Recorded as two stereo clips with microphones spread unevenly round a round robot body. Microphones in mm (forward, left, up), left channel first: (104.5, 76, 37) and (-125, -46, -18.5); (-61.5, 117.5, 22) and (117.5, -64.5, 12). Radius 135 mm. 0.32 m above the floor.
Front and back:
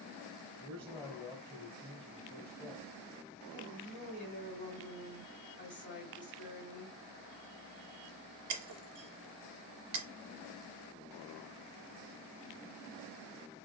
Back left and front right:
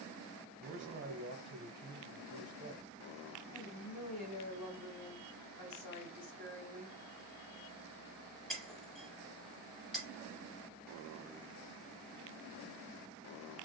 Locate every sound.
0.6 s a man speaking: 65° right, 1.1 m
3.5 s a woman speaking: 75° left, 2.0 m
8.5 s breaking glass: 135° right, 0.5 m